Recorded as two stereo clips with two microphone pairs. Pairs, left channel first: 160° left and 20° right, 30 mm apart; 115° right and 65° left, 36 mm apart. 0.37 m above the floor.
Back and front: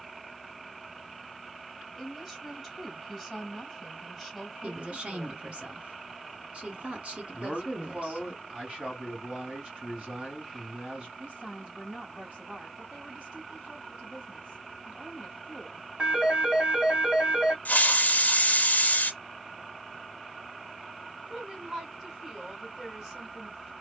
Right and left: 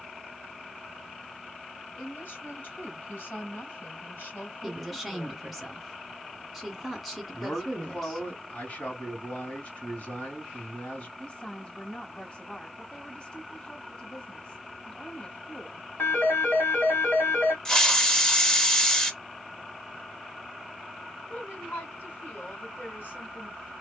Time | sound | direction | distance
2.0 | a woman speaking | 95° right | 2 m
4.6 | a woman speaking | 20° right | 1.3 m
7.3 | a man speaking | 60° right | 2.5 m
11.2 | a woman speaking | 60° right | 2 m
16.0 | a phone ringing | 80° right | 1.9 m
17.6 | a hiss | 175° left | 0.7 m
21.3 | a woman speaking | 80° right | 3 m